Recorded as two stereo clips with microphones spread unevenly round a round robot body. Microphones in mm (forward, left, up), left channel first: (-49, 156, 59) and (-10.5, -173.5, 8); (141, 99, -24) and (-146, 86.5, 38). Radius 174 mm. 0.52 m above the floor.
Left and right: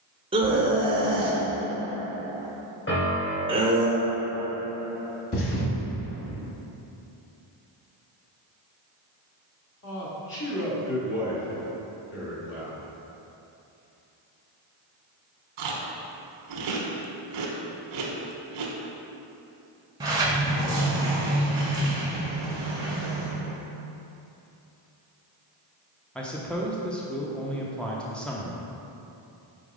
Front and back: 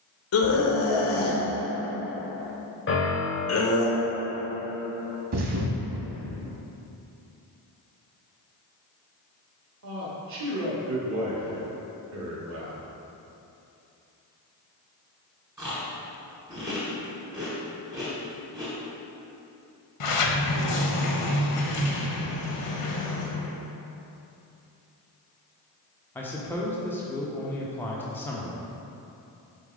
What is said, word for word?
Ugh. Ugh. Ah, cheer up, good wife, Eric laughed. I suppose this will only apply to the summer.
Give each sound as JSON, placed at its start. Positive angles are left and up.
{"t": 0.3, "sound": "a scream", "azimuth_deg": -15, "distance_m": 1.4}
{"t": 2.9, "sound": "a piano", "azimuth_deg": 40, "distance_m": 2.0}
{"t": 5.3, "sound": "a thud", "azimuth_deg": 150, "distance_m": 1.2}
{"t": 9.8, "sound": "a man speaking", "azimuth_deg": 155, "distance_m": 1.3}
{"t": 15.6, "sound": "chewing", "azimuth_deg": -100, "distance_m": 1.1}
{"t": 20.0, "sound": "a sliding door", "azimuth_deg": -5, "distance_m": 1.3}
{"t": 26.1, "sound": "a man speaking", "azimuth_deg": -10, "distance_m": 0.7}